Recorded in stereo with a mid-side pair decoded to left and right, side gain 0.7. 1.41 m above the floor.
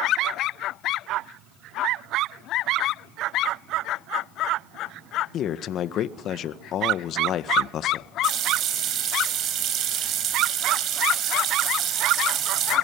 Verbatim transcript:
Here, to my great pleasure, all was life and bustle.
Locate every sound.
5.3 s a man speaking: 45° left, 1.6 m
8.2 s a running tap: 45° right, 5 m